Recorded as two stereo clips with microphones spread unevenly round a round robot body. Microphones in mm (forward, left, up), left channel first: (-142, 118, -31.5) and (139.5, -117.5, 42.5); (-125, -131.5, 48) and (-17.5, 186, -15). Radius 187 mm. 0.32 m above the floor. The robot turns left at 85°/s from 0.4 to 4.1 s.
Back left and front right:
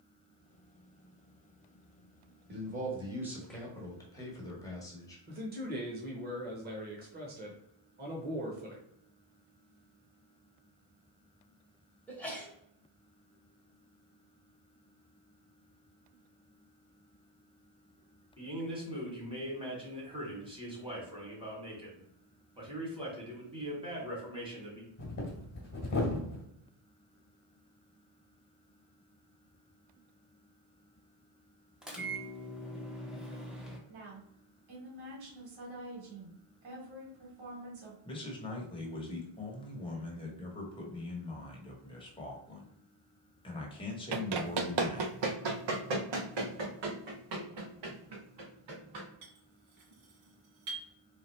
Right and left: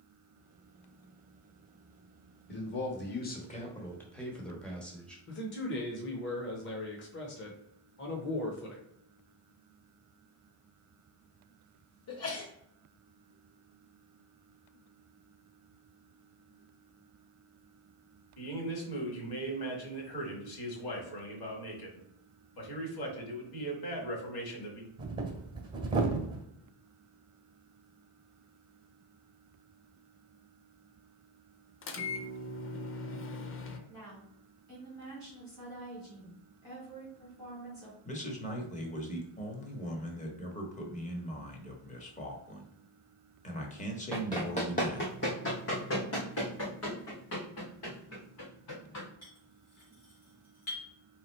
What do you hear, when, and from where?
2.5 s a man speaking: 85° right, 1.3 m; by 5.2 s 140° left, 1.3 m
5.3 s a man speaking: 95° right, 0.9 m
12.1 s a sneeze: 150° right, 1.4 m
18.4 s a man speaking: 120° right, 1.8 m
25.0 s breathing: 125° left, 1.7 m
31.8 s a microwave: 145° right, 0.7 m
33.9 s a woman speaking: 25° right, 2.5 m
38.0 s a man speaking: straight behind, 1.1 m
44.1 s running footsteps: 30° right, 0.5 m; by 49.0 s 60° right, 3 m
49.2 s a clink: 50° right, 2 m